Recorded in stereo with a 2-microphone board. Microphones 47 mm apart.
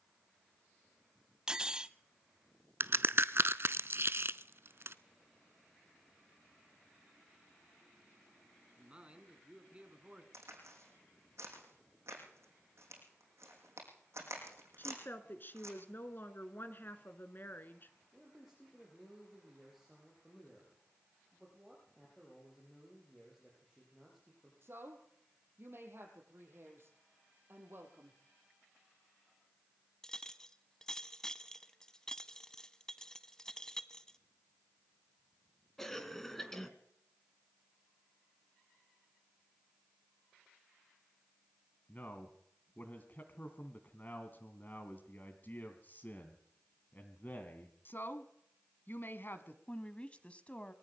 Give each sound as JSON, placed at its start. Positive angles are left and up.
{"t": 1.5, "sound": "cutlery clinking", "side_deg": -20, "distance_m": 0.6}
{"t": 2.8, "sound": "a crack", "side_deg": -60, "distance_m": 0.7}
{"t": 8.7, "sound": "a man speaking", "side_deg": -25, "distance_m": 2.0}
{"t": 10.3, "sound": "a crack", "side_deg": -70, "distance_m": 6.0}
{"t": 14.8, "sound": "a woman speaking", "side_deg": 45, "distance_m": 2.0}
{"t": 18.1, "sound": "a man speaking", "side_deg": 0, "distance_m": 8.0}
{"t": 24.6, "sound": "a woman speaking", "side_deg": -55, "distance_m": 5.5}
{"t": 30.0, "sound": "a clink", "side_deg": 10, "distance_m": 0.8}
{"t": 35.8, "sound": "a cough", "side_deg": 5, "distance_m": 2.5}
{"t": 41.9, "sound": "a man speaking", "side_deg": 40, "distance_m": 2.0}
{"t": 47.9, "sound": "a woman speaking", "side_deg": 45, "distance_m": 1.8}
{"t": 49.7, "sound": "a woman speaking", "side_deg": 25, "distance_m": 1.2}